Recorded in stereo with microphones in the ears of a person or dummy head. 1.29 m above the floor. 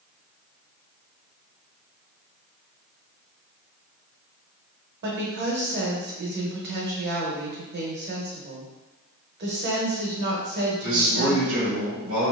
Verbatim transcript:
But because sense is in potentiality to things sensible, the sense is not said to be The spor tangible. general, bola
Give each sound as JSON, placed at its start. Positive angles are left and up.
{"t": 5.0, "sound": "a woman speaking", "side_deg": -55, "distance_m": 0.9}
{"t": 10.8, "sound": "a man speaking", "side_deg": -45, "distance_m": 1.4}